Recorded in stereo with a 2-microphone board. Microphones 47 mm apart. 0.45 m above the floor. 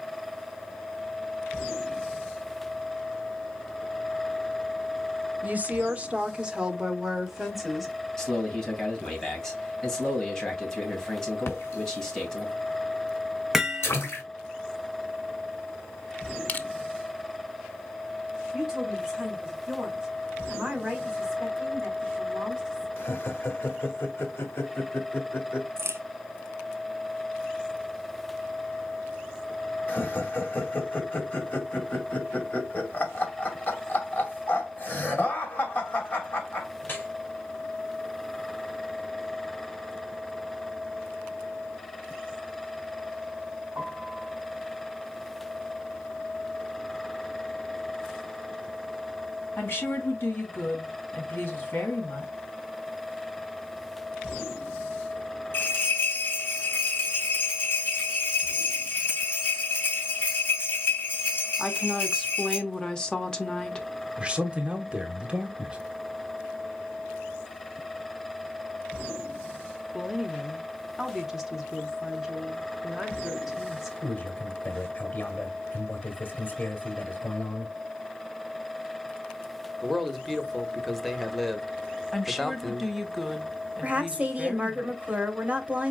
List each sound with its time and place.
5.4 s a woman speaking: 35° right (ahead or behind), 0.9 m; by 7.9 s centre (ahead or behind), 1.4 m
8.2 s a man speaking: 10° left (ahead or behind), 2.5 m
11.5 s a splash: 55° left (ahead or behind), 1.7 m
13.5 s hammering: 10° right (ahead or behind), 0.7 m
16.5 s crushing: 35° left (ahead or behind), 0.7 m
18.5 s a woman speaking: 15° right (ahead or behind), 3.5 m
23.0 s laughter: 50° left (ahead or behind), 1.2 m
25.8 s a crack: 70° right (ahead or behind), 1.0 m
29.9 s laughter: 35° left (ahead or behind), 2 m
36.8 s dripping: 35° left (ahead or behind), 3.5 m
43.8 s a piano: 45° right (ahead or behind), 2.5 m
49.6 s a woman speaking: 45° left (ahead or behind), 3 m
55.5 s a bell: 40° left (ahead or behind), 3.5 m
61.6 s a woman speaking: 15° left (ahead or behind), 1.0 m
64.2 s a man speaking: 20° right (ahead or behind), 0.9 m
69.9 s a woman speaking: 5° right (ahead or behind), 0.8 m
74.0 s a man speaking: 35° left (ahead or behind), 1.2 m
79.8 s a man speaking: 5° left (ahead or behind), 0.8 m
82.1 s a woman speaking: centre (ahead or behind), 0.8 m
83.8 s a woman speaking: 30° right (ahead or behind), 1.2 m